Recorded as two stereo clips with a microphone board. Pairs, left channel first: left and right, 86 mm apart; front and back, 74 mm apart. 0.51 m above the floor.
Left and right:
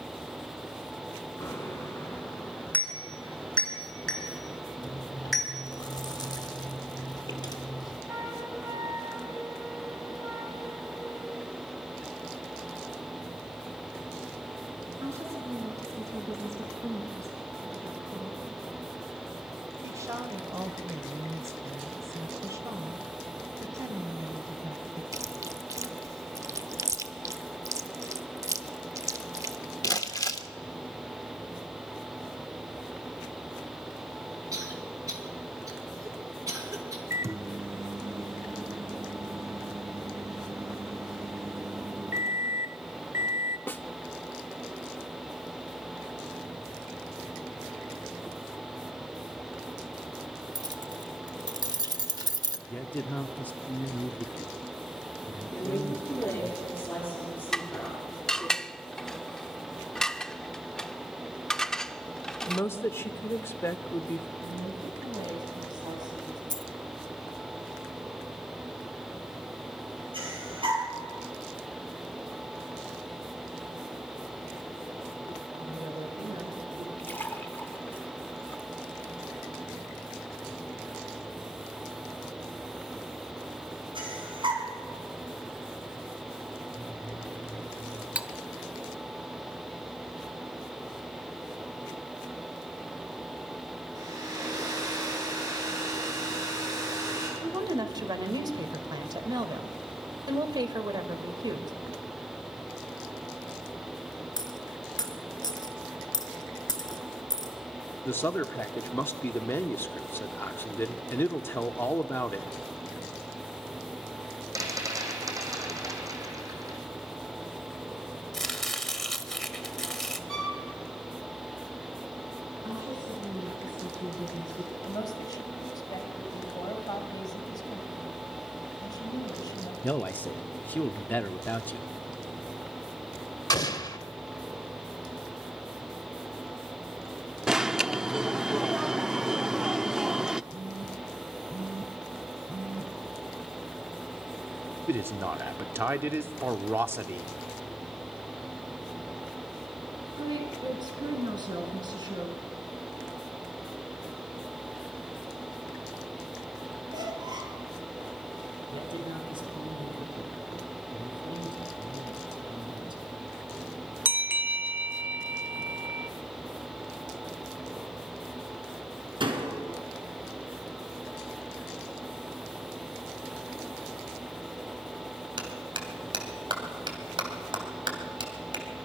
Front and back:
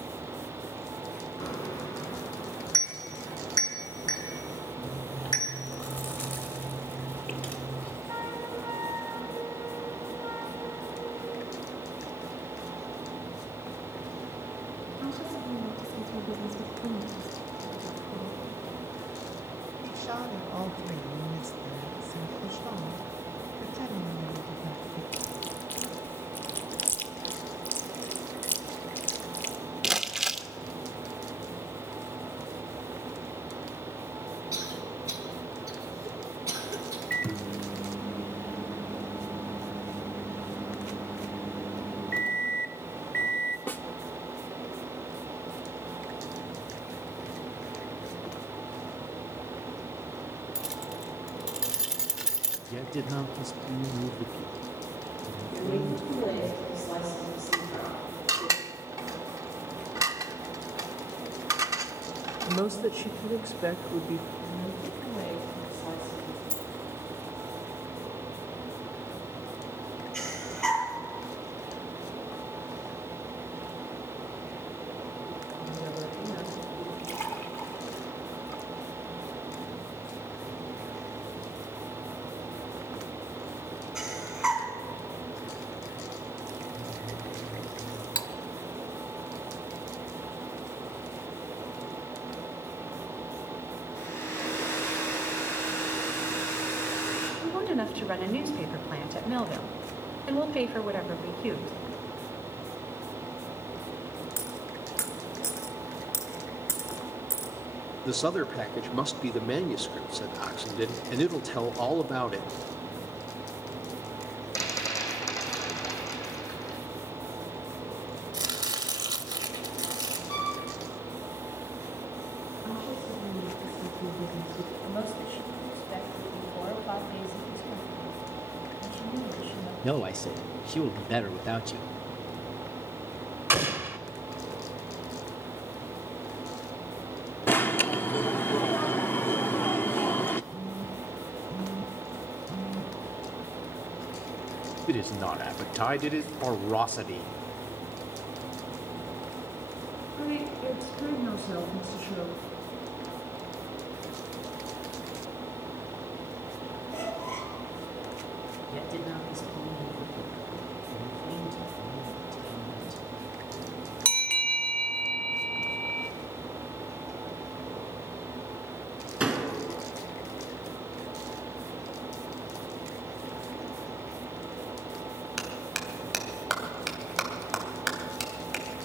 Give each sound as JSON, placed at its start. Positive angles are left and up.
{"t": 1.4, "sound": "a bicycle bell", "azimuth_deg": 35, "distance_m": 3.5}
{"t": 4.8, "sound": "chewing", "azimuth_deg": 65, "distance_m": 2.0}
{"t": 8.1, "sound": "a flute", "azimuth_deg": -135, "distance_m": 4.0}
{"t": 15.0, "sound": "a woman speaking", "azimuth_deg": -145, "distance_m": 4.5}
{"t": 19.8, "sound": "a woman speaking", "azimuth_deg": -140, "distance_m": 2.0}
{"t": 25.1, "sound": "chewing", "azimuth_deg": -55, "distance_m": 1.0}
{"t": 29.8, "sound": "crumpling", "azimuth_deg": 100, "distance_m": 1.4}
{"t": 34.5, "sound": "a cough", "azimuth_deg": -140, "distance_m": 5.5}
{"t": 37.1, "sound": "a microwave", "azimuth_deg": -65, "distance_m": 0.5}
{"t": 43.7, "sound": "a snare drum", "azimuth_deg": 40, "distance_m": 0.7}
{"t": 50.5, "sound": "keys jangling", "azimuth_deg": -100, "distance_m": 1.0}
{"t": 52.7, "sound": "a man speaking", "azimuth_deg": 95, "distance_m": 0.7}
{"t": 55.5, "sound": "a woman speaking", "azimuth_deg": 25, "distance_m": 8.0}
{"t": 57.5, "sound": "dishes clattering", "azimuth_deg": 170, "distance_m": 0.5}
{"t": 62.5, "sound": "a woman speaking", "azimuth_deg": 145, "distance_m": 1.1}
{"t": 64.4, "sound": "a woman speaking", "azimuth_deg": -60, "distance_m": 3.0}
{"t": 66.5, "sound": "a dropped coin", "azimuth_deg": 70, "distance_m": 0.7}
{"t": 70.1, "sound": "breathing", "azimuth_deg": -80, "distance_m": 8.0}
{"t": 75.5, "sound": "a woman speaking", "azimuth_deg": -105, "distance_m": 5.5}
{"t": 77.0, "sound": "a splash", "azimuth_deg": 35, "distance_m": 1.7}
{"t": 84.0, "sound": "breathing", "azimuth_deg": -100, "distance_m": 4.5}
{"t": 86.7, "sound": "chewing", "azimuth_deg": 30, "distance_m": 6.5}
{"t": 88.2, "sound": "cutlery clinking", "azimuth_deg": -15, "distance_m": 1.0}
{"t": 94.0, "sound": "a hair dryer", "azimuth_deg": -50, "distance_m": 8.5}
{"t": 97.4, "sound": "a woman speaking", "azimuth_deg": -110, "distance_m": 1.9}
{"t": 104.4, "sound": "a dropped coin", "azimuth_deg": 50, "distance_m": 2.0}
{"t": 108.0, "sound": "a man speaking", "azimuth_deg": 85, "distance_m": 1.0}
{"t": 114.5, "sound": "a rattle", "azimuth_deg": -40, "distance_m": 4.0}
{"t": 118.3, "sound": "chopping", "azimuth_deg": 175, "distance_m": 1.6}
{"t": 120.3, "sound": "a violin", "azimuth_deg": 5, "distance_m": 9.0}
{"t": 122.6, "sound": "a woman speaking", "azimuth_deg": -125, "distance_m": 7.0}
{"t": 124.8, "sound": "a woman speaking", "azimuth_deg": 55, "distance_m": 3.0}
{"t": 129.8, "sound": "a man speaking", "azimuth_deg": 60, "distance_m": 0.7}
{"t": 133.5, "sound": "an explosion", "azimuth_deg": 125, "distance_m": 1.3}
{"t": 137.5, "sound": "an alarm", "azimuth_deg": -15, "distance_m": 0.5}
{"t": 140.5, "sound": "a phone buzzing", "azimuth_deg": -150, "distance_m": 0.8}
{"t": 144.9, "sound": "a man speaking", "azimuth_deg": -50, "distance_m": 0.9}
{"t": 150.2, "sound": "a woman speaking", "azimuth_deg": -60, "distance_m": 5.0}
{"t": 156.9, "sound": "a squeak", "azimuth_deg": -55, "distance_m": 2.0}
{"t": 158.7, "sound": "a man speaking", "azimuth_deg": -80, "distance_m": 4.0}
{"t": 164.1, "sound": "a bell", "azimuth_deg": -55, "distance_m": 0.6}
{"t": 169.2, "sound": "a door slam", "azimuth_deg": -105, "distance_m": 4.5}
{"t": 175.4, "sound": "a clap", "azimuth_deg": -95, "distance_m": 3.0}